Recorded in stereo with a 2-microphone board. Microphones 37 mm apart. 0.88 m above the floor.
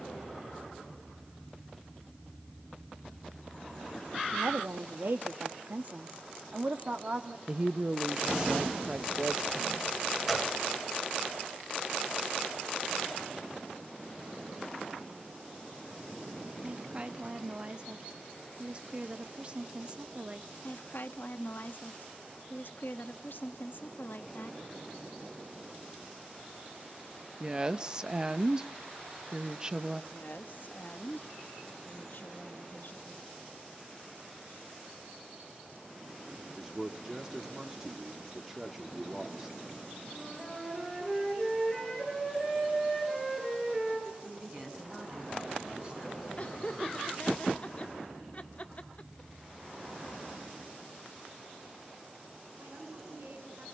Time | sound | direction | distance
4.3 | a woman speaking | 65° right (ahead or behind) | 1.4 m
7.5 | a woman speaking | 20° right (ahead or behind) | 0.6 m
10.3 | a gunshot | centre (ahead or behind) | 1.1 m
16.6 | a woman speaking | 30° right (ahead or behind) | 1.0 m
20.6 | a woman speaking | 65° left (ahead or behind) | 1.3 m
27.4 | a woman speaking | 20° right (ahead or behind) | 1.0 m
30.1 | a woman speaking | 60° left (ahead or behind) | 1.6 m
36.6 | a man speaking | 15° right (ahead or behind) | 1.7 m
40.1 | a flute | centre (ahead or behind) | 7 m
44.2 | a man speaking | 20° right (ahead or behind) | 9.5 m
46.4 | laughter | 35° left (ahead or behind) | 1.6 m
52.6 | a woman speaking | 70° right (ahead or behind) | 9 m